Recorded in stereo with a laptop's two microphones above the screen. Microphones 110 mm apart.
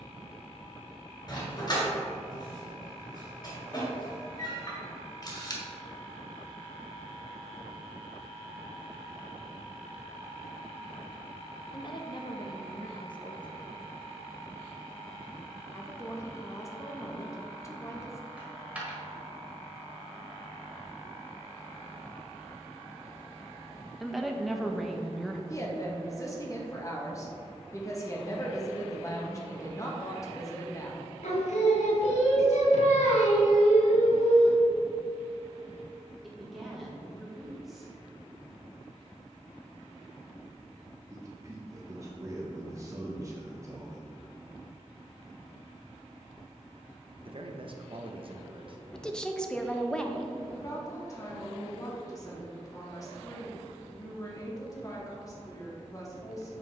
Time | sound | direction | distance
1.3 | a dog barking | 35° left (ahead or behind) | 1.6 m
5.2 | a camera shutter | 35° left (ahead or behind) | 0.9 m
11.7 | a woman speaking | 40° left (ahead or behind) | 0.7 m
15.7 | a woman speaking | 25° left (ahead or behind) | 0.7 m
18.4 | a dropped coin | 10° right (ahead or behind) | 1.1 m
24.0 | a woman speaking | centre (ahead or behind) | 0.8 m
25.5 | a woman speaking | 25° left (ahead or behind) | 0.7 m
31.2 | singing | 75° left (ahead or behind) | 1.0 m
36.2 | a woman speaking | centre (ahead or behind) | 1.3 m
41.1 | a man speaking | 25° right (ahead or behind) | 1.3 m
47.2 | a man speaking | 50° right (ahead or behind) | 0.6 m
48.9 | a woman speaking | 5° left (ahead or behind) | 0.7 m
50.5 | a woman speaking | 30° left (ahead or behind) | 1.7 m